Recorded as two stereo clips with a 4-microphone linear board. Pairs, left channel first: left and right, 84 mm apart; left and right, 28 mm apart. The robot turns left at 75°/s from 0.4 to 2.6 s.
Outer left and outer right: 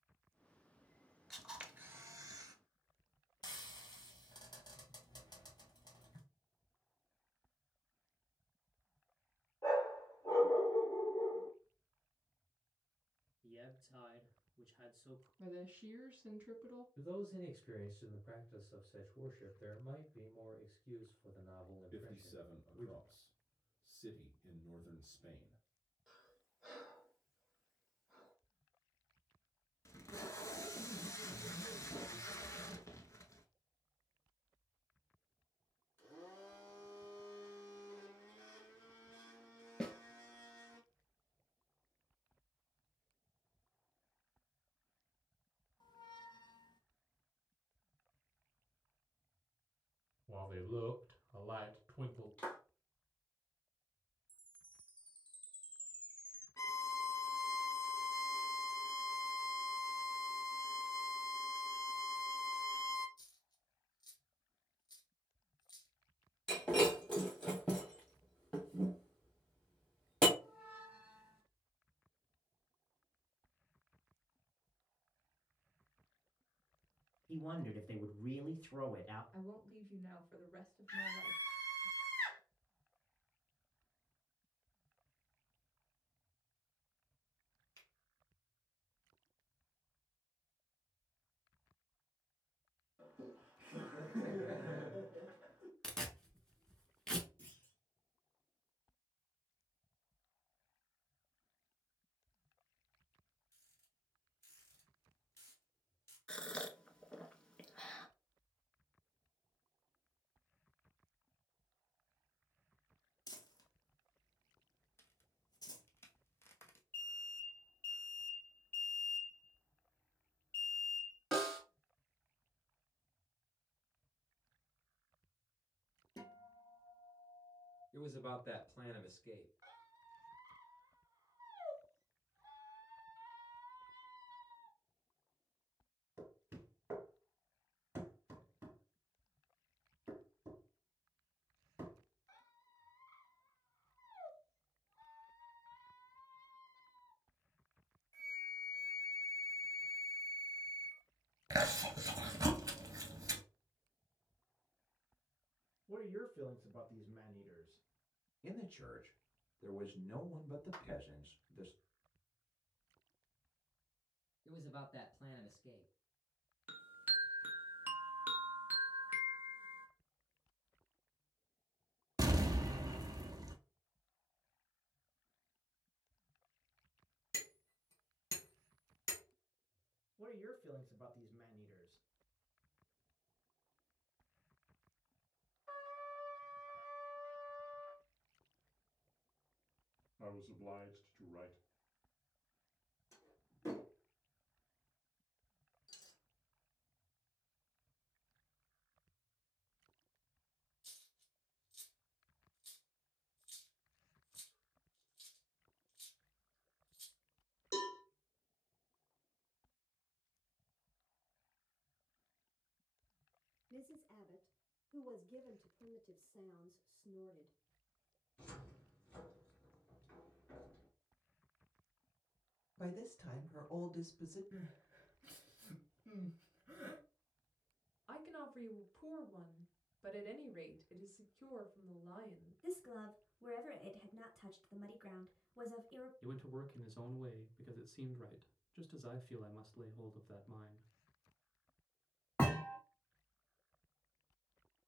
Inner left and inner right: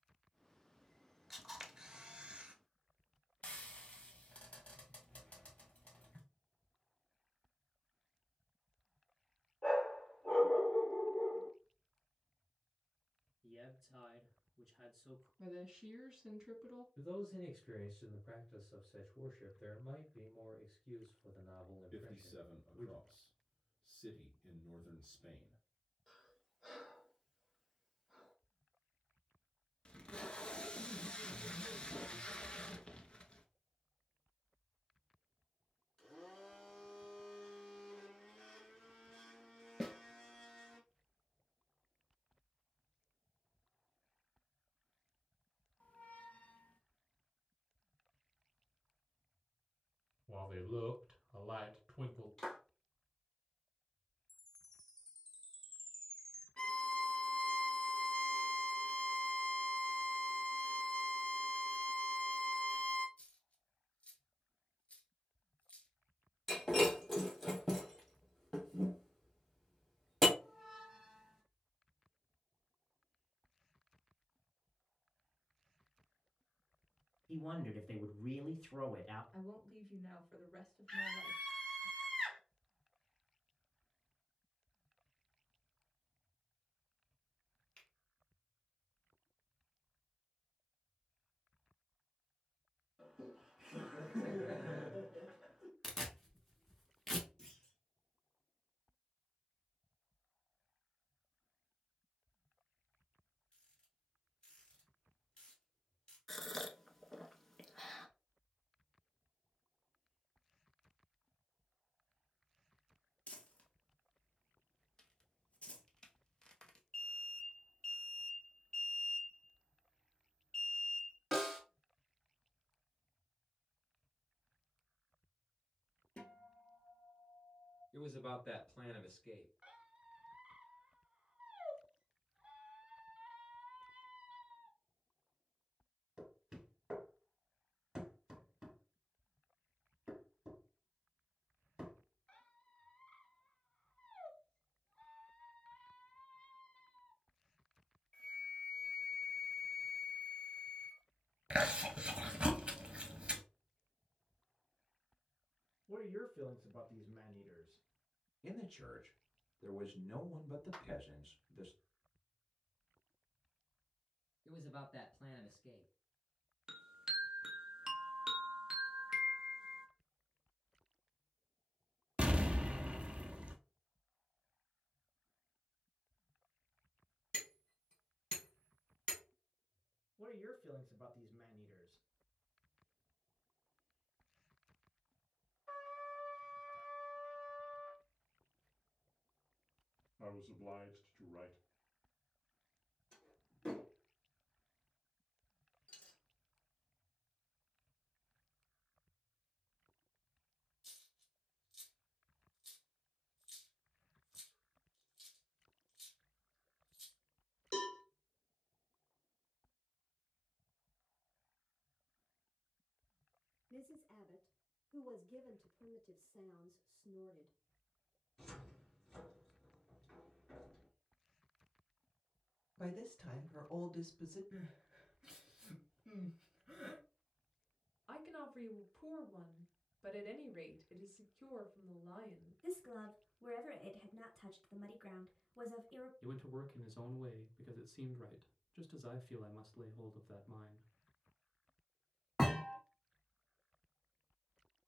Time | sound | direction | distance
1.3 | a camera shutter | straight ahead | 0.9 m
3.4 | frying | 55° left (ahead or behind) | 1.3 m
9.6 | a dog barking | 40° left (ahead or behind) | 1.4 m
13.4 | a man speaking | centre (ahead or behind) | 2.5 m
15.4 | a woman speaking | 15° right (ahead or behind) | 1.6 m
17.0 | a man speaking | 10° left (ahead or behind) | 2.0 m
21.9 | a man speaking | 25° left (ahead or behind) | 2.5 m
26.1 | breathing | centre (ahead or behind) | 1.4 m
29.9 | tape being pulled | 40° left (ahead or behind) | 0.5 m
36.0 | a blender | 25° left (ahead or behind) | 2 m
39.8 | a snare drum | 5° left (ahead or behind) | 0.8 m
45.8 | a squeak | 60° left (ahead or behind) | 0.6 m
50.3 | a man speaking | 25° right (ahead or behind) | 1.4 m
52.4 | a clap | 15° left (ahead or behind) | 1.9 m
54.3 | a chime | 15° left (ahead or behind) | 0.8 m
56.6 | a violin | 40° left (ahead or behind) | 0.5 m
63.2 | a dropped coin | 55° left (ahead or behind) | 0.7 m
66.5 | breaking glass | 5° left (ahead or behind) | 2.5 m
70.4 | a squeak | 10° right (ahead or behind) | 1.6 m
77.3 | a man speaking | 20° left (ahead or behind) | 1.5 m
79.3 | a woman speaking | 10° left (ahead or behind) | 2 m
80.9 | a scream | 25° left (ahead or behind) | 2.0 m
87.8 | a finger snap | 40° left (ahead or behind) | 2 m
93.0 | laughter | 15° right (ahead or behind) | 1.7 m
95.8 | tearing paper | 5° left (ahead or behind) | 1.0 m
97.4 | a clunk | 20° left (ahead or behind) | 1.3 m
103.5 | a rattle | 35° left (ahead or behind) | 1.7 m
106.3 | a gasp | 10° left (ahead or behind) | 0.6 m
113.3 | crumpling | 50° left (ahead or behind) | 0.9 m
115.0 | a crack | 30° left (ahead or behind) | 0.8 m
116.9 | an alarm | 25° left (ahead or behind) | 1.1 m
121.3 | a snare drum | 5° left (ahead or behind) | 1.7 m
126.2 | a guitar | 50° left (ahead or behind) | 0.8 m
127.9 | a man speaking | 30° left (ahead or behind) | 2.5 m
129.6 | a squeak | 40° right (ahead or behind) | 0.9 m
136.2 | knocking | 25° right (ahead or behind) | 1.4 m
142.3 | a squeak | 40° left (ahead or behind) | 0.8 m
148.1 | a flute | 45° left (ahead or behind) | 1.5 m
151.5 | chewing | 45° right (ahead or behind) | 0.9 m
155.9 | a man speaking | 5° right (ahead or behind) | 1.7 m
158.4 | a man speaking | 15° left (ahead or behind) | 1.8 m
160.7 | a clap | 30° left (ahead or behind) | 2.5 m
164.4 | a man speaking | 40° left (ahead or behind) | 2 m
166.7 | a chime | 20° right (ahead or behind) | 0.7 m
172.2 | an explosion | 50° right (ahead or behind) | 0.5 m
177.3 | hammering | 35° left (ahead or behind) | 2.5 m
180.2 | a man speaking | centre (ahead or behind) | 1.8 m
185.7 | a trumpet | 5° right (ahead or behind) | 1.4 m
190.2 | a man speaking | centre (ahead or behind) | 2.5 m
193.1 | a door slam | 35° left (ahead or behind) | 3 m
195.9 | a dropped coin | 55° left (ahead or behind) | 1.1 m
200.8 | a dropped coin | centre (ahead or behind) | 1.5 m
207.7 | a cowbell | 35° left (ahead or behind) | 1.7 m
213.7 | a woman speaking | 20° left (ahead or behind) | 2.5 m
218.4 | a cupboard door | 15° left (ahead or behind) | 1.8 m
222.8 | a woman speaking | 30° left (ahead or behind) | 1.7 m
224.5 | crying | 20° right (ahead or behind) | 1.6 m
228.1 | a woman speaking | 5° left (ahead or behind) | 1.5 m
232.6 | a woman speaking | centre (ahead or behind) | 1.2 m
236.2 | a man speaking | 5° left (ahead or behind) | 1.1 m
242.4 | a thud | 20° left (ahead or behind) | 1.3 m